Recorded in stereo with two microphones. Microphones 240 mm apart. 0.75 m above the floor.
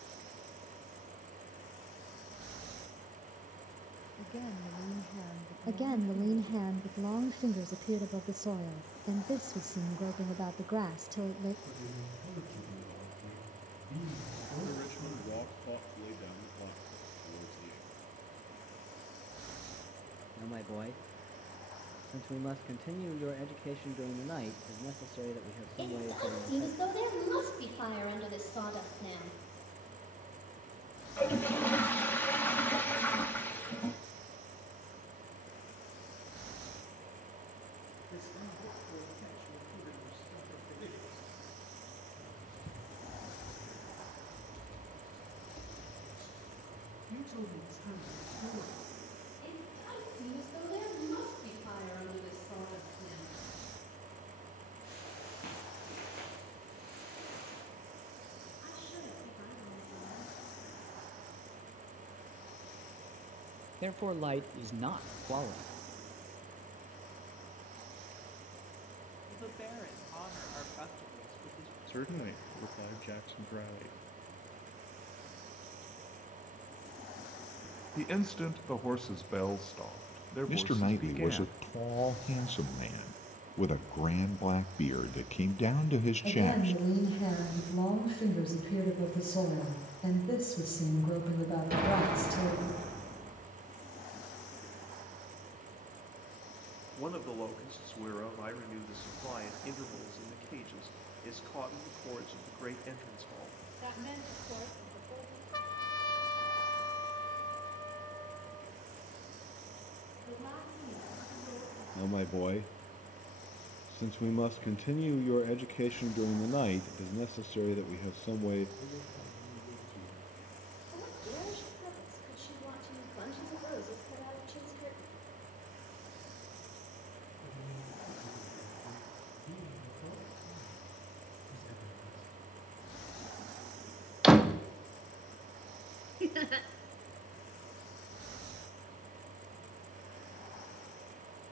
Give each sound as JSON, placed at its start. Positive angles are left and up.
{"t": 4.2, "sound": "a woman speaking", "side_deg": 35, "distance_m": 0.9}
{"t": 5.7, "sound": "a woman speaking", "side_deg": -15, "distance_m": 0.7}
{"t": 11.7, "sound": "a man speaking", "side_deg": -70, "distance_m": 5.0}
{"t": 14.7, "sound": "a man speaking", "side_deg": 45, "distance_m": 1.2}
{"t": 20.4, "sound": "a man speaking", "side_deg": 0, "distance_m": 0.5}
{"t": 25.8, "sound": "a woman speaking", "side_deg": 20, "distance_m": 3.5}
{"t": 31.2, "sound": "a toilet flushing", "side_deg": 10, "distance_m": 1.1}
{"t": 38.1, "sound": "a man speaking", "side_deg": 50, "distance_m": 9.5}
{"t": 42.2, "sound": "writing", "side_deg": 35, "distance_m": 5.5}
{"t": 47.1, "sound": "a woman speaking", "side_deg": -80, "distance_m": 5.0}
{"t": 49.4, "sound": "a woman speaking", "side_deg": 20, "distance_m": 6.0}
{"t": 54.8, "sound": "a whoosh", "side_deg": -45, "distance_m": 9.5}
{"t": 58.6, "sound": "a woman speaking", "side_deg": 55, "distance_m": 7.5}
{"t": 63.8, "sound": "a man speaking", "side_deg": -25, "distance_m": 0.6}
{"t": 69.3, "sound": "a woman speaking", "side_deg": 5, "distance_m": 1.5}
{"t": 71.9, "sound": "a man speaking", "side_deg": 45, "distance_m": 0.8}
{"t": 78.0, "sound": "a man speaking", "side_deg": 5, "distance_m": 0.9}
{"t": 80.5, "sound": "a man speaking", "side_deg": 30, "distance_m": 0.5}
{"t": 86.2, "sound": "a woman speaking", "side_deg": 20, "distance_m": 5.0}
{"t": 91.7, "sound": "an explosion", "side_deg": -40, "distance_m": 4.0}
{"t": 97.0, "sound": "a man speaking", "side_deg": 5, "distance_m": 1.5}
{"t": 103.8, "sound": "a woman speaking", "side_deg": -30, "distance_m": 3.0}
{"t": 105.5, "sound": "a trumpet", "side_deg": 15, "distance_m": 1.1}
{"t": 110.2, "sound": "a woman speaking", "side_deg": -10, "distance_m": 8.0}
{"t": 112.0, "sound": "a man speaking", "side_deg": 30, "distance_m": 0.6}
{"t": 118.8, "sound": "a man speaking", "side_deg": 60, "distance_m": 2.5}
{"t": 120.9, "sound": "a woman speaking", "side_deg": 25, "distance_m": 3.5}
{"t": 127.4, "sound": "a man speaking", "side_deg": 55, "distance_m": 5.5}
{"t": 134.2, "sound": "a door slam", "side_deg": 0, "distance_m": 0.8}
{"t": 136.2, "sound": "laughter", "side_deg": -35, "distance_m": 0.9}